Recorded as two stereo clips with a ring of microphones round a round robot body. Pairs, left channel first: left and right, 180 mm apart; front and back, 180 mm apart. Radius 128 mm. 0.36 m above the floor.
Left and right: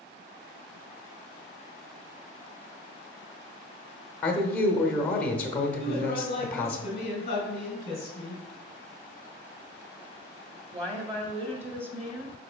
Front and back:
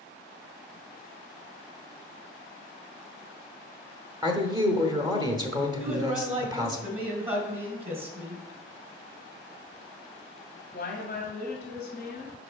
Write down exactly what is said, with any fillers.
Either you or your audience are going to possess the passive.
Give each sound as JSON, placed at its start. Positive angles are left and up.
{"t": 4.2, "sound": "a man speaking", "azimuth_deg": 160, "distance_m": 1.0}
{"t": 5.8, "sound": "a man speaking", "azimuth_deg": 135, "distance_m": 2.0}
{"t": 10.7, "sound": "a woman speaking", "azimuth_deg": -40, "distance_m": 1.8}